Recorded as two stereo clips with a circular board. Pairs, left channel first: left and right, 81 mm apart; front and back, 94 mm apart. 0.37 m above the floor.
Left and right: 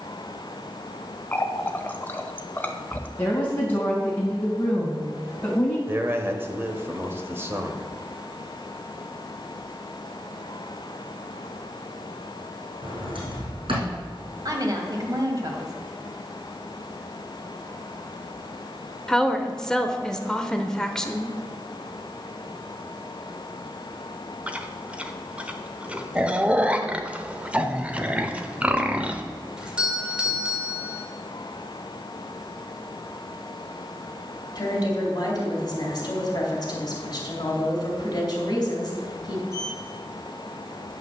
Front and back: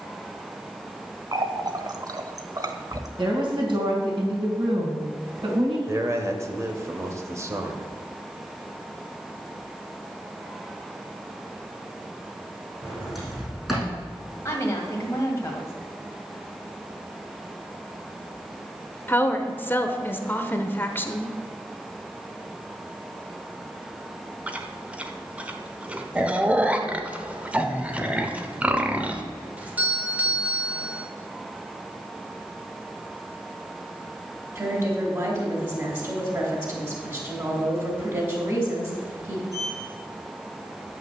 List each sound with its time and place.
1.3 s a running tap: 150° left, 0.8 m
3.2 s a woman speaking: 160° left, 3 m
5.9 s a man speaking: 140° right, 1.3 m
12.8 s a sliding door: 95° right, 4.5 m
14.4 s a woman speaking: 60° right, 2 m
19.1 s a woman speaking: 20° left, 0.9 m
24.5 s chewing: 135° right, 0.8 m
29.6 s a doorbell: 145° right, 1.6 m
34.5 s a woman speaking: 130° left, 3 m
39.5 s a sliding door: 125° right, 3.5 m